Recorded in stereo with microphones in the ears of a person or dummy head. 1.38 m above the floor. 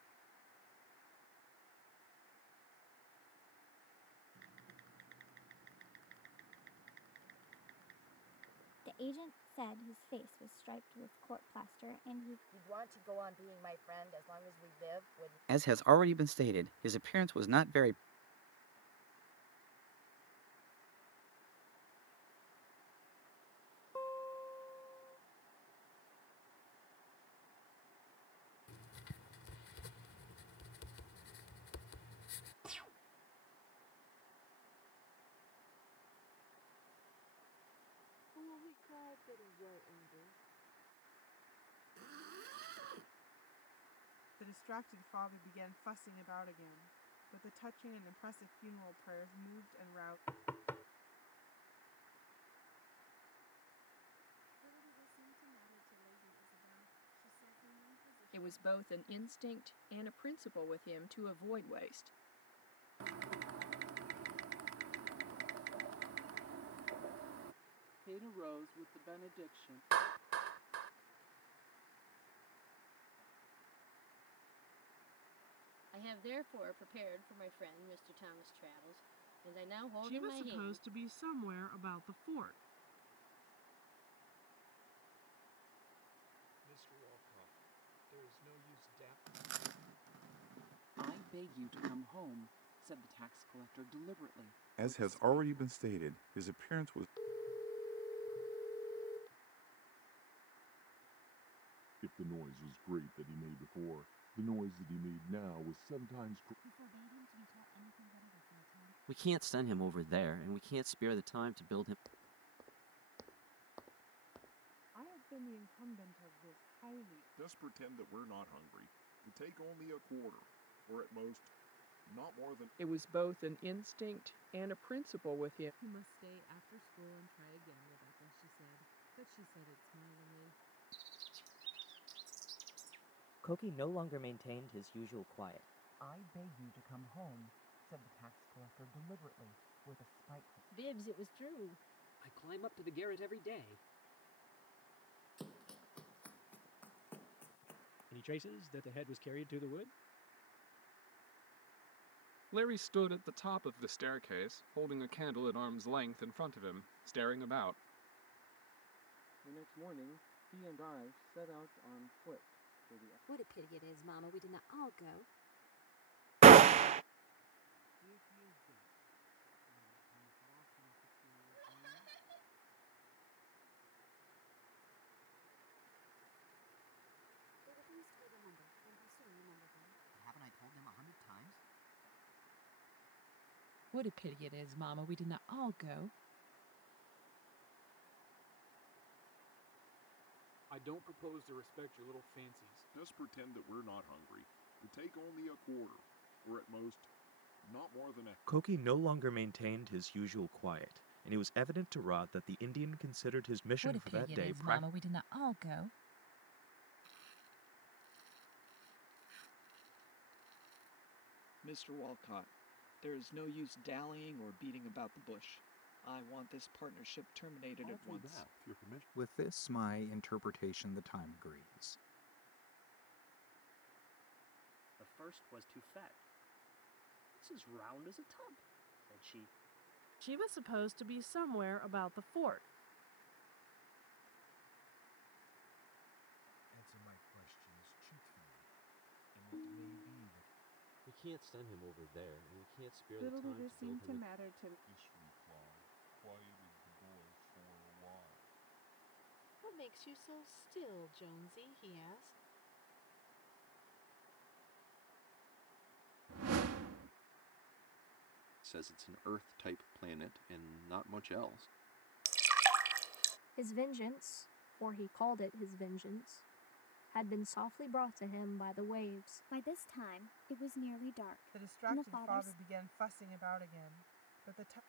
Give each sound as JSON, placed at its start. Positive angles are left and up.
{"t": 4.3, "sound": "typing on a keyboard", "side_deg": -55}
{"t": 8.8, "sound": "a woman speaking", "side_deg": 20}
{"t": 12.5, "sound": "a woman speaking", "side_deg": -15}
{"t": 15.5, "sound": "a man speaking", "side_deg": -55}
{"t": 23.9, "sound": "a guitar", "side_deg": 15}
{"t": 28.7, "sound": "writing", "side_deg": 60}
{"t": 32.6, "sound": "a gunshot", "side_deg": -5}
{"t": 38.4, "sound": "a woman speaking", "side_deg": 20}
{"t": 42.0, "sound": "a zipper", "side_deg": -55}
{"t": 44.4, "sound": "a woman speaking", "side_deg": 60}
{"t": 50.3, "sound": "knocking", "side_deg": 10}
{"t": 54.6, "sound": "a woman speaking", "side_deg": -80}
{"t": 58.3, "sound": "a woman speaking", "side_deg": 75}
{"t": 63.0, "sound": "typing on a keyboard", "side_deg": -75}
{"t": 68.1, "sound": "a woman speaking", "side_deg": -10}
{"t": 69.9, "sound": "a clap", "side_deg": -75}
{"t": 75.9, "sound": "a woman speaking", "side_deg": -50}
{"t": 80.0, "sound": "a woman speaking", "side_deg": -55}
{"t": 86.6, "sound": "a woman speaking", "side_deg": -35}
{"t": 89.3, "sound": "chewing", "side_deg": -50}
{"t": 91.0, "sound": "a woman speaking", "side_deg": -25}
{"t": 94.8, "sound": "a man speaking", "side_deg": -40}
{"t": 97.2, "sound": "a phone ringing", "side_deg": 20}
{"t": 102.0, "sound": "a man speaking", "side_deg": -25}
{"t": 106.6, "sound": "a woman speaking", "side_deg": -70}
{"t": 109.1, "sound": "a man speaking", "side_deg": -75}
{"t": 112.0, "sound": "footsteps", "side_deg": -25}
{"t": 114.9, "sound": "a woman speaking", "side_deg": -5}
{"t": 117.4, "sound": "a man speaking", "side_deg": -70}
{"t": 122.8, "sound": "a woman speaking", "side_deg": -15}
{"t": 125.8, "sound": "a woman speaking", "side_deg": -45}
{"t": 130.9, "sound": "a bird", "side_deg": -65}
{"t": 133.4, "sound": "a man speaking", "side_deg": 15}
{"t": 136.0, "sound": "a woman speaking", "side_deg": 5}
{"t": 140.7, "sound": "a woman speaking", "side_deg": 25}
{"t": 142.2, "sound": "a man speaking", "side_deg": 45}
{"t": 145.4, "sound": "running footsteps", "side_deg": 0}
{"t": 148.1, "sound": "a man speaking", "side_deg": 35}
{"t": 152.5, "sound": "a man speaking", "side_deg": -70}
{"t": 159.4, "sound": "a man speaking", "side_deg": 0}
{"t": 163.3, "sound": "a woman speaking", "side_deg": 55}
{"t": 166.4, "sound": "a gunshot", "side_deg": -30}
{"t": 168.0, "sound": "a man speaking", "side_deg": -35}
{"t": 171.5, "sound": "laughter", "side_deg": -60}
{"t": 177.7, "sound": "a woman speaking", "side_deg": -45}
{"t": 180.1, "sound": "a man speaking", "side_deg": -70}
{"t": 183.9, "sound": "a woman speaking", "side_deg": -50}
{"t": 190.7, "sound": "a man speaking", "side_deg": -25}
{"t": 192.9, "sound": "a man speaking", "side_deg": 80}
{"t": 198.5, "sound": "a man speaking", "side_deg": -75}
{"t": 203.8, "sound": "a woman speaking", "side_deg": -60}
{"t": 207.0, "sound": "crushing", "side_deg": -60}
{"t": 211.6, "sound": "a woman speaking", "side_deg": 35}
{"t": 217.8, "sound": "a man speaking", "side_deg": 35}
{"t": 219.2, "sound": "a man speaking", "side_deg": 60}
{"t": 225.0, "sound": "a man speaking", "side_deg": -10}
{"t": 230.2, "sound": "a woman speaking", "side_deg": -70}
{"t": 236.7, "sound": "a man speaking", "side_deg": 90}
{"t": 239.5, "sound": "a ringtone", "side_deg": 35}
{"t": 241.1, "sound": "a man speaking", "side_deg": -25}
{"t": 243.2, "sound": "a woman speaking", "side_deg": -75}
{"t": 244.9, "sound": "a man speaking", "side_deg": -35}
{"t": 249.6, "sound": "a woman speaking", "side_deg": 30}
{"t": 256.3, "sound": "a whoosh", "side_deg": -80}
{"t": 258.6, "sound": "a man speaking", "side_deg": -45}
{"t": 262.2, "sound": "dripping", "side_deg": -15}
{"t": 263.6, "sound": "a woman speaking", "side_deg": 40}
{"t": 269.5, "sound": "a woman speaking", "side_deg": 45}
{"t": 271.5, "sound": "a woman speaking", "side_deg": -50}